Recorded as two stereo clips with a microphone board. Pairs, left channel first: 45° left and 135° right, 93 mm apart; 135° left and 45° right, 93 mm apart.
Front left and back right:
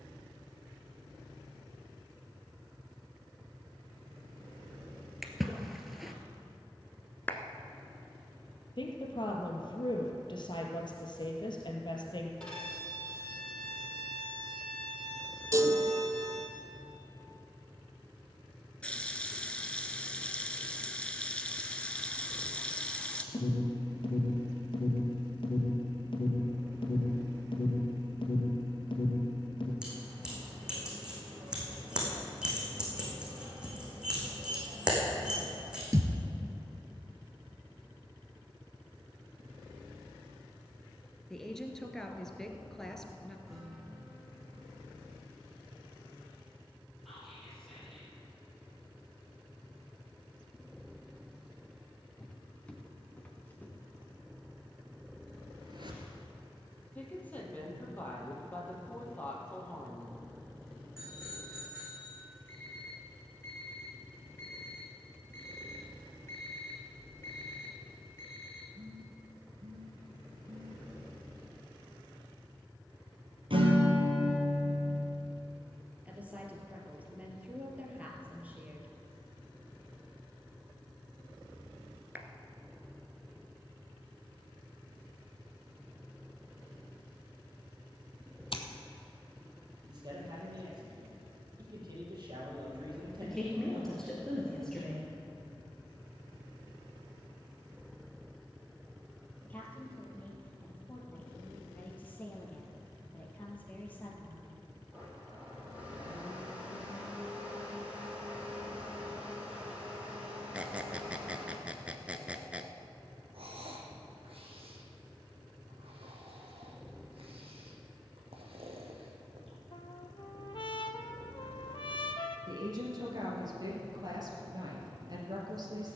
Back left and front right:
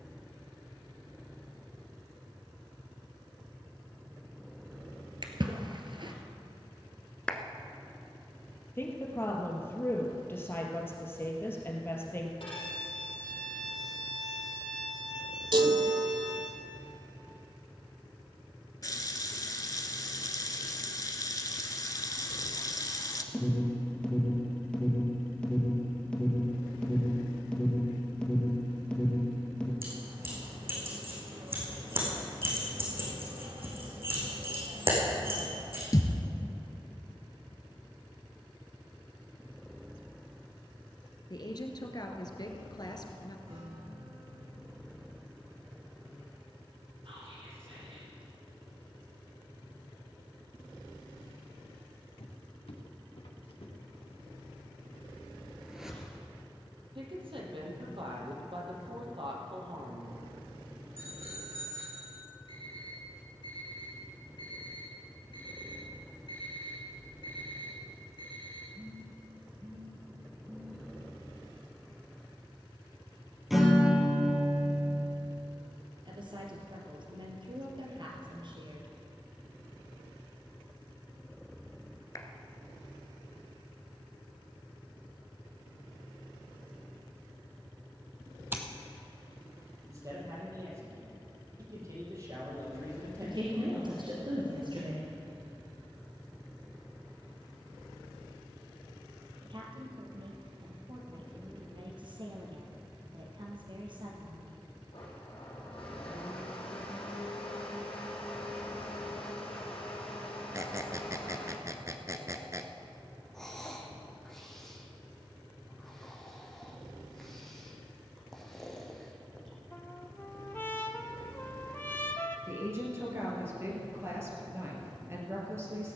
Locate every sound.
5.2 s a splash: 45° right, 1.3 m
7.3 s a clap: 75° left, 1.0 m
8.8 s a woman speaking: 70° left, 2 m
12.4 s a violin: 125° left, 3.5 m
15.5 s a chime: 80° right, 0.5 m
18.8 s a running tap: 115° left, 1.0 m
23.3 s an alarm: 60° left, 2 m
29.8 s keys jangling: 55° right, 4 m
35.9 s a thud: 175° left, 1.2 m
41.3 s a woman speaking: 130° left, 1.5 m
43.5 s a guitar: 50° right, 4.5 m
47.0 s whispering: 45° right, 4 m
52.2 s footsteps: 130° left, 1.8 m; by 54.2 s 110° left, 2.5 m
55.6 s a whoosh: 130° right, 2 m
57.0 s a woman speaking: 25° right, 3 m
61.0 s a bicycle bell: 50° right, 5.5 m
62.5 s an alarm clock: 110° left, 4.5 m
68.7 s a phone buzzing: 105° right, 3.5 m
73.5 s a guitar: 135° right, 2.5 m
76.0 s a woman speaking: 60° right, 2.5 m
82.2 s a clap: 160° left, 1.3 m
88.5 s scissors: 25° left, 1.1 m
89.9 s a man speaking: 95° right, 4 m
93.2 s a woman speaking: 40° right, 2.5 m
99.4 s a woman speaking: 25° right, 2 m
104.9 s a blender: 150° left, 4 m
110.5 s a squeak: 65° right, 0.8 m
113.3 s breathing: 140° right, 2 m
119.7 s a trumpet: 70° left, 0.8 m
122.5 s a woman speaking: 100° right, 3 m